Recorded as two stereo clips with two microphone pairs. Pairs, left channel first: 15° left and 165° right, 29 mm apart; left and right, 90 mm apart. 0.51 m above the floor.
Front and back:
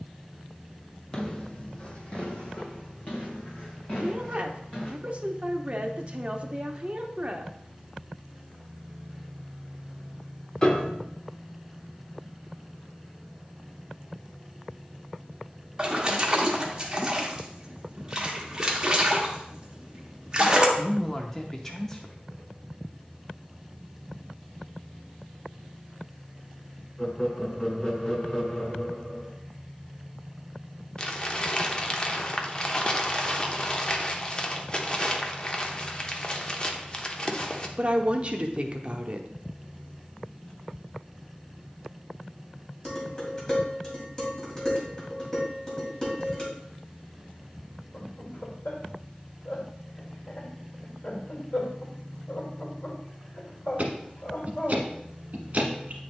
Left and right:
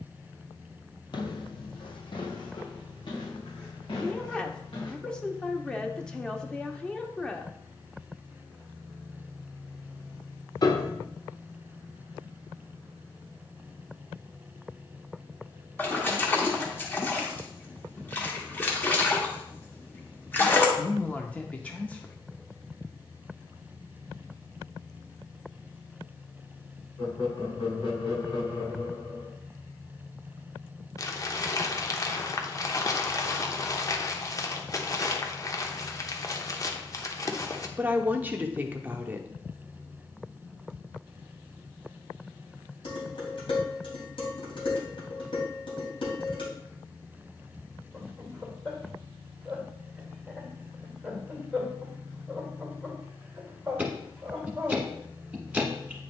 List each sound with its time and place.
1.1 s footsteps: 80° left, 0.8 m; by 4.9 s 60° left, 3.5 m
3.9 s a woman speaking: 165° left, 0.8 m
10.6 s a piano: 70° left, 0.9 m
15.8 s a splash: 145° left, 1.1 m
20.8 s a man speaking: 50° left, 0.6 m
27.0 s laughter: 70° left, 3 m
31.0 s crumpling: 60° left, 0.8 m
37.8 s a woman speaking: 145° right, 0.7 m
42.9 s dishes clattering: 80° left, 2.5 m
47.9 s laughter: 10° left, 2 m
53.8 s ticking: 160° right, 1.4 m